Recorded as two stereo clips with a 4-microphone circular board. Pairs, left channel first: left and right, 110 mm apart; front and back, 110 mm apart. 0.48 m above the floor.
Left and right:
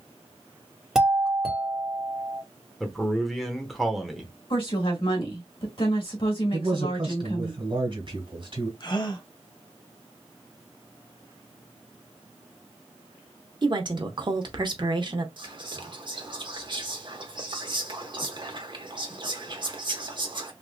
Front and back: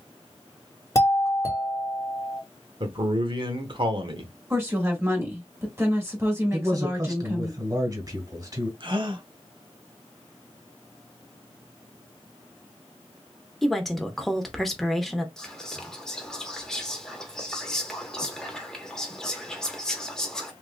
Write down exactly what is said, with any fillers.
The Peruvian colony. Of course you'll have money, but then I suppose he makes a large income. It was a custom with the larger pupils, too. He went into a cold perspiration of...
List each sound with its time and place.
0.9 s a doorbell: 10° right, 1.4 m
2.8 s a man speaking: straight behind, 1.0 m
4.5 s a woman speaking: 115° left, 1.9 m
6.5 s a man speaking: 125° right, 1.7 m
8.8 s a gasp: 135° left, 0.7 m
13.6 s a woman speaking: 85° right, 0.9 m
15.4 s whispering: 80° right, 1.0 m